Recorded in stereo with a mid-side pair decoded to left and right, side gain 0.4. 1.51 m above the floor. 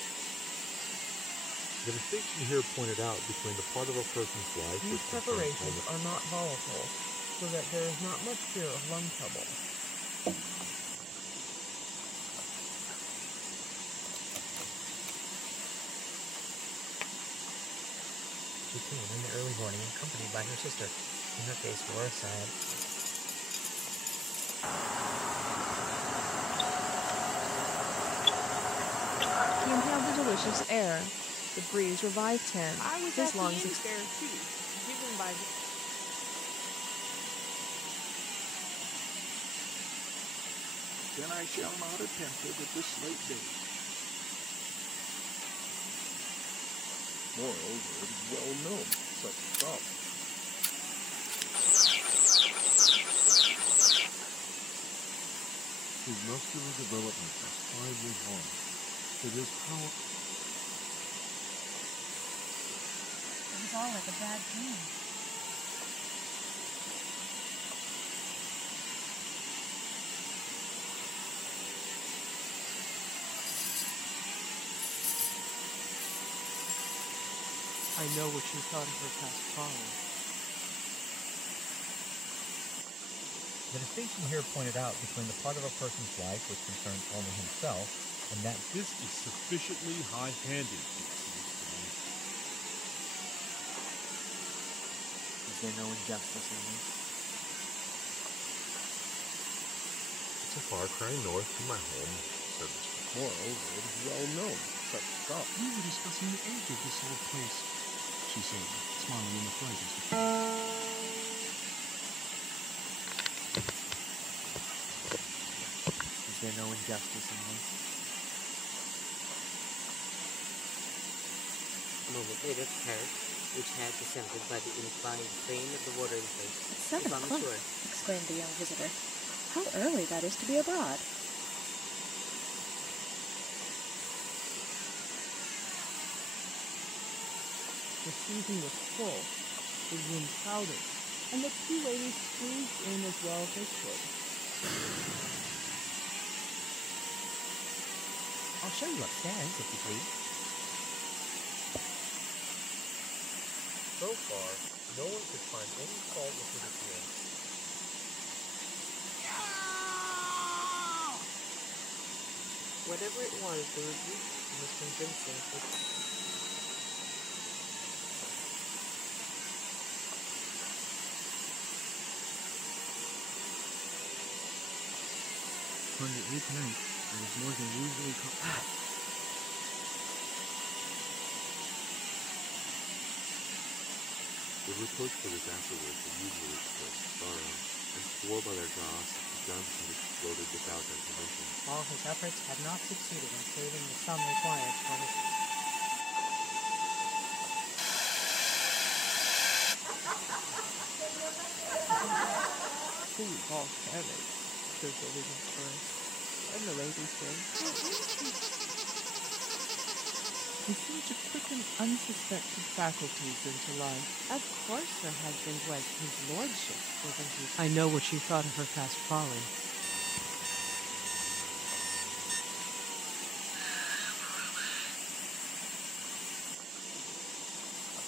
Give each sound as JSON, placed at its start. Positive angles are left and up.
{"t": 1.8, "sound": "a man speaking", "azimuth_deg": 25}
{"t": 4.8, "sound": "a woman speaking", "azimuth_deg": 20}
{"t": 10.3, "sound": "dripping", "azimuth_deg": -50}
{"t": 17.0, "sound": "tapping", "azimuth_deg": 70}
{"t": 18.7, "sound": "a man speaking", "azimuth_deg": -60}
{"t": 22.6, "sound": "a dropped coin", "azimuth_deg": 40}
{"t": 24.6, "sound": "a doorbell", "azimuth_deg": 30}
{"t": 29.6, "sound": "a woman speaking", "azimuth_deg": 70}
{"t": 32.8, "sound": "a woman speaking", "azimuth_deg": 65}
{"t": 41.2, "sound": "a man speaking", "azimuth_deg": -60}
{"t": 47.4, "sound": "a man speaking", "azimuth_deg": 30}
{"t": 48.9, "sound": "scissors", "azimuth_deg": -20}
{"t": 51.5, "sound": "an alarm", "azimuth_deg": 60}
{"t": 56.1, "sound": "a man speaking", "azimuth_deg": 65}
{"t": 63.5, "sound": "a woman speaking", "azimuth_deg": -35}
{"t": 73.3, "sound": "cutlery clinking", "azimuth_deg": 55}
{"t": 78.0, "sound": "a woman speaking", "azimuth_deg": -35}
{"t": 83.7, "sound": "a man speaking", "azimuth_deg": 10}
{"t": 88.7, "sound": "a man speaking", "azimuth_deg": 35}
{"t": 95.5, "sound": "a man speaking", "azimuth_deg": 15}
{"t": 100.4, "sound": "a man speaking", "azimuth_deg": 55}
{"t": 103.1, "sound": "a man speaking", "azimuth_deg": 45}
{"t": 105.5, "sound": "a man speaking", "azimuth_deg": -50}
{"t": 110.1, "sound": "a guitar", "azimuth_deg": -50}
{"t": 113.1, "sound": "a crack", "azimuth_deg": 30}
{"t": 116.3, "sound": "a man speaking", "azimuth_deg": -60}
{"t": 122.1, "sound": "a man speaking", "azimuth_deg": 65}
{"t": 126.7, "sound": "a woman speaking", "azimuth_deg": -15}
{"t": 138.1, "sound": "a woman speaking", "azimuth_deg": -25}
{"t": 144.6, "sound": "a door slam", "azimuth_deg": -20}
{"t": 148.6, "sound": "a man speaking", "azimuth_deg": 40}
{"t": 151.8, "sound": "a drawer", "azimuth_deg": -15}
{"t": 154.0, "sound": "a man speaking", "azimuth_deg": 30}
{"t": 159.2, "sound": "a scream", "azimuth_deg": -5}
{"t": 162.8, "sound": "a woman speaking", "azimuth_deg": 45}
{"t": 165.7, "sound": "a chime", "azimuth_deg": 45}
{"t": 176.0, "sound": "a man speaking", "azimuth_deg": -45}
{"t": 178.4, "sound": "a gasp", "azimuth_deg": -5}
{"t": 184.7, "sound": "a man speaking", "azimuth_deg": 40}
{"t": 191.7, "sound": "a man speaking", "azimuth_deg": 60}
{"t": 194.2, "sound": "a violin", "azimuth_deg": 25}
{"t": 197.8, "sound": "hammering", "azimuth_deg": 45}
{"t": 199.8, "sound": "laughter", "azimuth_deg": -35}
{"t": 203.2, "sound": "a woman speaking", "azimuth_deg": 15}
{"t": 207.5, "sound": "a squeak", "azimuth_deg": -30}
{"t": 210.7, "sound": "a woman speaking", "azimuth_deg": -60}
{"t": 214.3, "sound": "a woman speaking", "azimuth_deg": -20}
{"t": 217.6, "sound": "a woman speaking", "azimuth_deg": -60}
{"t": 219.8, "sound": "an alarm clock", "azimuth_deg": -10}
{"t": 223.5, "sound": "a shout", "azimuth_deg": -40}